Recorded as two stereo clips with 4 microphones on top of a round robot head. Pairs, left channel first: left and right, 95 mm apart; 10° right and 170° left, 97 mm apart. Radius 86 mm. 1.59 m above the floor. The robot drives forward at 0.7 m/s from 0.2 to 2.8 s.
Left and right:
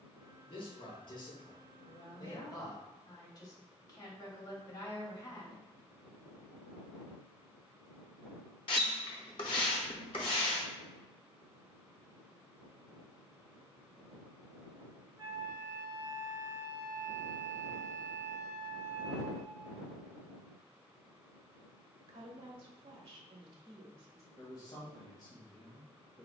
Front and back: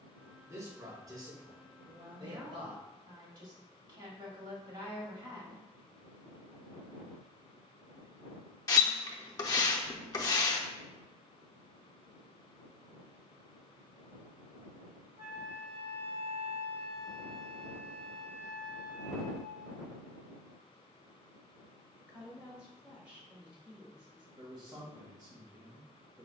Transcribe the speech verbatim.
This brought disappointment. Well, They had no, thought, I just can't recollect that I ever had. Cut a man's flesh and it heals his there was something, it seemed to him,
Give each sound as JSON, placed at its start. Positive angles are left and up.
{"t": 0.5, "sound": "a man speaking", "azimuth_deg": 110, "distance_m": 2.5}
{"t": 1.8, "sound": "a woman speaking", "azimuth_deg": 115, "distance_m": 1.9}
{"t": 8.7, "sound": "a splash", "azimuth_deg": 40, "distance_m": 0.6}
{"t": 15.2, "sound": "a flute", "azimuth_deg": -140, "distance_m": 0.8}
{"t": 22.1, "sound": "a woman speaking", "azimuth_deg": -110, "distance_m": 1.3}
{"t": 24.4, "sound": "a man speaking", "azimuth_deg": 130, "distance_m": 1.6}